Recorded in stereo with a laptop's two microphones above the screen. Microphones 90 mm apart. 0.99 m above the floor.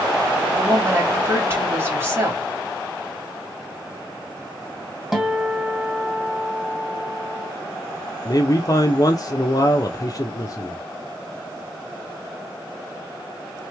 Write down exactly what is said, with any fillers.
The one that I referred to was yourself. May we find once in a while a patient listener.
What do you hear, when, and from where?
0.6 s a woman speaking: 30° right (ahead or behind), 2.5 m
5.1 s a guitar: 10° right (ahead or behind), 2 m
8.2 s a man speaking: 40° left (ahead or behind), 0.7 m